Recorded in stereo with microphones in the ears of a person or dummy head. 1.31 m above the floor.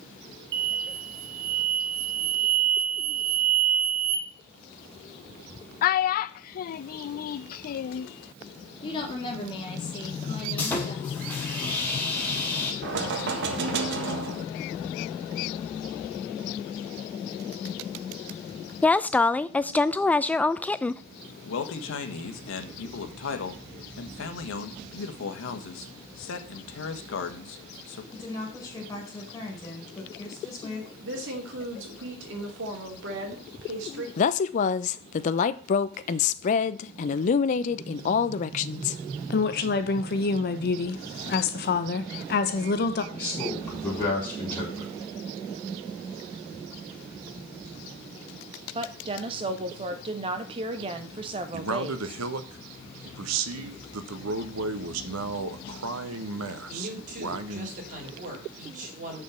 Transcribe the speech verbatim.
I actually need to. You don't remember me, I see, but my name's Gunner. Yes, Dolly, as gentle as your own kitten. Wealthy Chinese and people of title and family-owned beautiful houses set in terraced gardens. So did not go straight back to the Clarendon, but here's this way. This includes wheat in the form of bread, pastry. Thus it was that the light broke and spread and illuminated in all directions. And what shall I bring for you, my beauty? asked the father, as his little daughter spoke the vast contentment. But Dennis Oglethorpe did not appear again for several days. He rounded a hillock, perceived that the roadway was now a crying mass. He knew, too, wagging. Just the kind of work each one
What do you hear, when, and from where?
0.5 s an explosion: 65° right (ahead or behind), 1.2 m
5.8 s a child speaking: 45° left (ahead or behind), 0.5 m
8.8 s a woman speaking: 30° left (ahead or behind), 3 m
10.6 s sawing: 15° left (ahead or behind), 2.5 m
12.8 s knocking: 70° right (ahead or behind), 1.4 m
18.8 s a woman speaking: 5° left (ahead or behind), 0.5 m
21.4 s a man speaking: 70° left (ahead or behind), 1.6 m
28.1 s a woman speaking: 25° left (ahead or behind), 5 m
31.0 s a woman speaking: 65° right (ahead or behind), 3 m
34.2 s a woman speaking: 45° left (ahead or behind), 0.8 m
39.3 s a woman speaking: 50° left (ahead or behind), 1.4 m
43.1 s a man speaking: 20° left (ahead or behind), 5 m
48.8 s a woman speaking: 25° right (ahead or behind), 1.2 m
51.5 s a man speaking: 90° right, 1.4 m
56.7 s a man speaking: 40° right (ahead or behind), 4.5 m